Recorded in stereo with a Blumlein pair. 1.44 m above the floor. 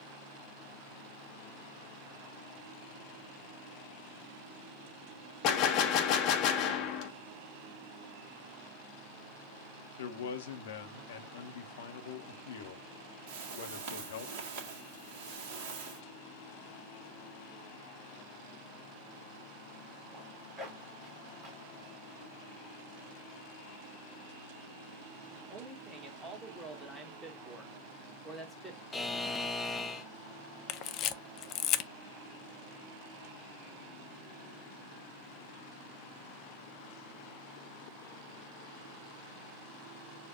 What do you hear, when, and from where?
5.4 s a gunshot: 35° left, 0.9 m
10.0 s a man speaking: 60° left, 0.9 m
13.3 s a whoosh: 40° right, 1.7 m
20.1 s a zipper: 15° right, 2.5 m
25.3 s a man speaking: 10° right, 1.6 m
28.9 s a buzzer: 10° left, 0.6 m
30.7 s a camera shutter: 35° left, 0.5 m